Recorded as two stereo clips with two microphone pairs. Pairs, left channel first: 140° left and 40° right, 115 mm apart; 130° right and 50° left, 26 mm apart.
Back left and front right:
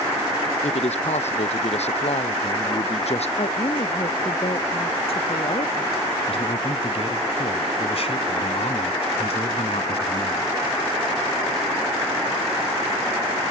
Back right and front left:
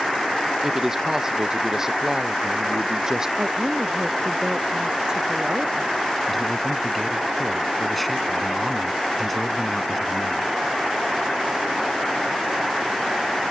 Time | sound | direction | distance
0.6 | a man speaking | 120° left | ?
3.4 | a woman speaking | 105° left | ?
6.3 | a man speaking | 140° left | ?